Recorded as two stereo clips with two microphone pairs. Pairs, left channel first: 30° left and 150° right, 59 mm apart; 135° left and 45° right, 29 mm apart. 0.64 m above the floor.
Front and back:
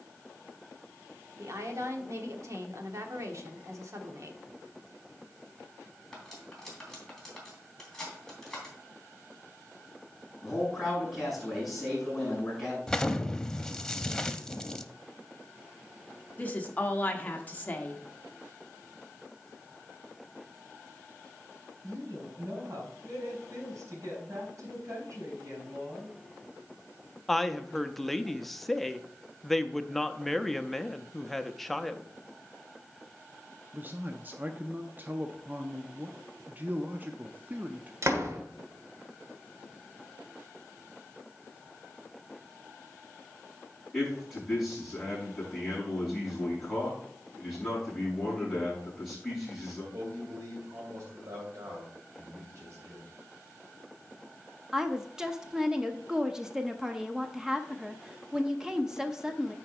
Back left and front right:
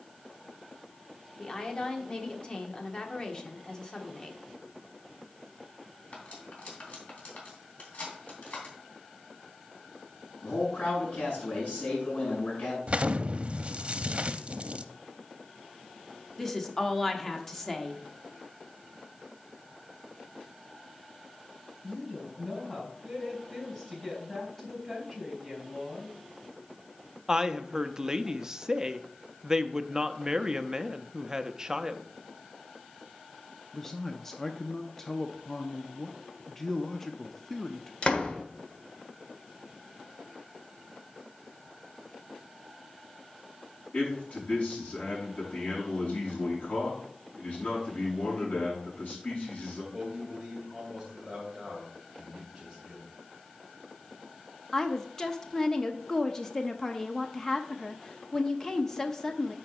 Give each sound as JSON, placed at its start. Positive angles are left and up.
{"t": 1.4, "sound": "a woman speaking", "azimuth_deg": -170, "distance_m": 1.2}
{"t": 6.1, "sound": "cutlery clinking", "azimuth_deg": 110, "distance_m": 3.0}
{"t": 10.4, "sound": "a man speaking", "azimuth_deg": 125, "distance_m": 5.0}
{"t": 12.9, "sound": "an explosion", "azimuth_deg": -40, "distance_m": 0.5}
{"t": 16.4, "sound": "a woman speaking", "azimuth_deg": 65, "distance_m": 1.1}
{"t": 21.8, "sound": "a woman speaking", "azimuth_deg": -145, "distance_m": 4.5}
{"t": 27.3, "sound": "a woman speaking", "azimuth_deg": -40, "distance_m": 0.5}
{"t": 33.7, "sound": "a man speaking", "azimuth_deg": -165, "distance_m": 0.5}
{"t": 38.0, "sound": "a door slam", "azimuth_deg": 180, "distance_m": 1.3}
{"t": 43.9, "sound": "a man speaking", "azimuth_deg": 120, "distance_m": 5.0}
{"t": 49.9, "sound": "a man speaking", "azimuth_deg": -135, "distance_m": 2.5}
{"t": 54.7, "sound": "a woman speaking", "azimuth_deg": 140, "distance_m": 0.6}